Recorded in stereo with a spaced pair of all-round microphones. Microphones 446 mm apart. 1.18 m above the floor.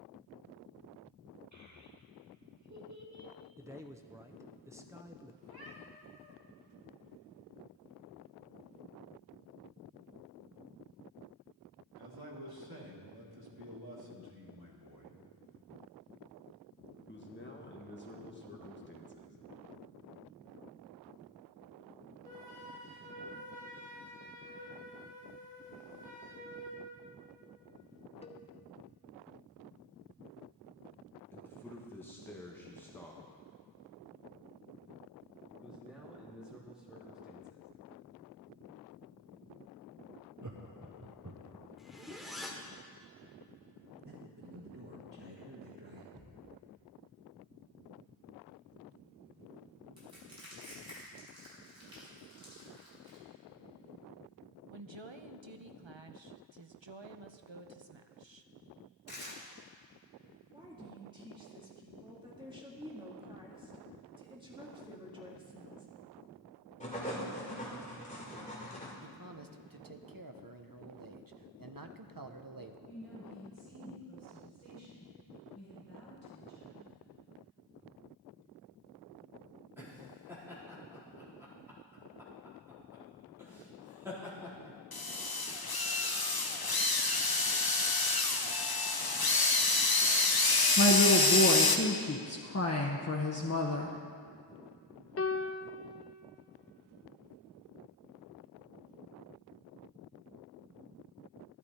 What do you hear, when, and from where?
1.5 s a child speaking: 35° right (ahead or behind), 1.7 m
3.6 s a man speaking: 5° right (ahead or behind), 0.6 m
5.4 s a cat meowing: 55° right (ahead or behind), 1.3 m
12.0 s a man speaking: 50° right (ahead or behind), 1.9 m
17.1 s a man speaking: 25° left (ahead or behind), 1.5 m
22.2 s a flute: 10° left (ahead or behind), 3.5 m
28.2 s a cowbell: 15° left (ahead or behind), 0.9 m
31.3 s a man speaking: 5° left (ahead or behind), 1.5 m
35.6 s a man speaking: centre (ahead or behind), 2.5 m
40.4 s laughter: 40° right (ahead or behind), 0.8 m
41.8 s a zipper: centre (ahead or behind), 1.3 m
44.0 s a man speaking: 65° right (ahead or behind), 1.6 m
46.1 s a thud: 20° right (ahead or behind), 4.5 m
50.0 s crushing: 80° right, 4.5 m
54.7 s a woman speaking: 70° right (ahead or behind), 0.8 m
59.1 s tearing paper: 70° left (ahead or behind), 2.5 m
60.5 s a woman speaking: 10° right (ahead or behind), 2.0 m
66.8 s writing: 15° left (ahead or behind), 2.5 m
69.0 s a man speaking: 45° right (ahead or behind), 0.7 m
72.9 s a woman speaking: 25° left (ahead or behind), 4.5 m
79.8 s laughter: 5° right (ahead or behind), 3.5 m
84.9 s a drill: 50° left (ahead or behind), 0.8 m
90.8 s a woman speaking: 35° left (ahead or behind), 0.8 m
95.2 s a piano: 30° left (ahead or behind), 0.6 m